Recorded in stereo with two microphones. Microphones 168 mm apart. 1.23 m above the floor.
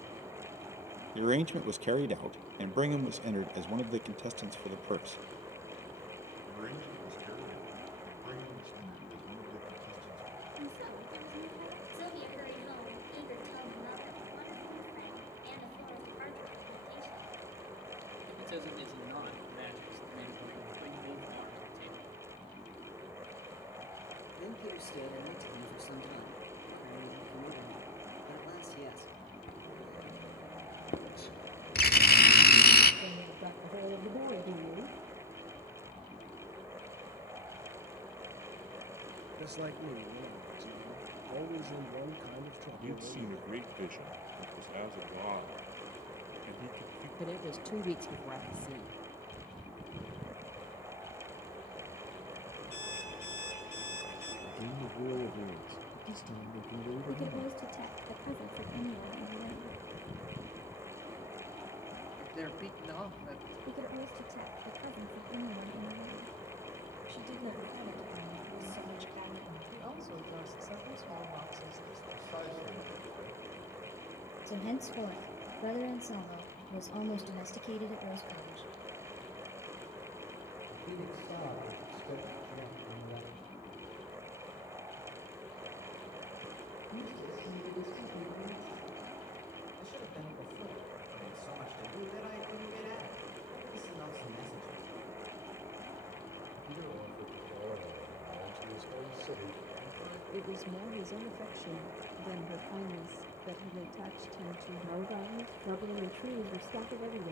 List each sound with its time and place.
1.1 s a man speaking: 45° right (ahead or behind), 0.7 m
6.5 s a man speaking: 5° right (ahead or behind), 7 m
10.6 s a woman speaking: 80° right, 2.5 m
11.9 s a woman speaking: 80° left, 5.5 m
18.3 s a man speaking: 80° right, 4 m
24.4 s a man speaking: 70° left (ahead or behind), 2.5 m
29.5 s writing: 70° left (ahead or behind), 1.5 m
33.0 s a woman speaking: 75° right (ahead or behind), 1.6 m
39.4 s a man speaking: 85° right, 0.8 m
42.8 s a man speaking: 55° right (ahead or behind), 1.0 m
47.2 s a woman speaking: 5° left (ahead or behind), 0.7 m
52.7 s an alarm clock: 85° left, 8.5 m
54.5 s a man speaking: 55° left (ahead or behind), 0.9 m
57.1 s a woman speaking: 60° left (ahead or behind), 2 m
62.2 s a woman speaking: 5° left (ahead or behind), 2 m
63.7 s a woman speaking: 80° right, 1.2 m
67.1 s a woman speaking: 40° right (ahead or behind), 5.5 m
69.7 s a woman speaking: 20° right (ahead or behind), 5.5 m
72.1 s a man speaking: 20° left (ahead or behind), 7 m
74.5 s a woman speaking: 40° left (ahead or behind), 2 m
80.7 s a man speaking: 85° left, 4.5 m
86.9 s a woman speaking: 90° left, 10 m
89.8 s a man speaking: 5° left (ahead or behind), 5.5 m
96.7 s a man speaking: 45° right (ahead or behind), 3 m
100.3 s a woman speaking: 15° right (ahead or behind), 1.0 m
104.8 s a woman speaking: 45° right (ahead or behind), 0.9 m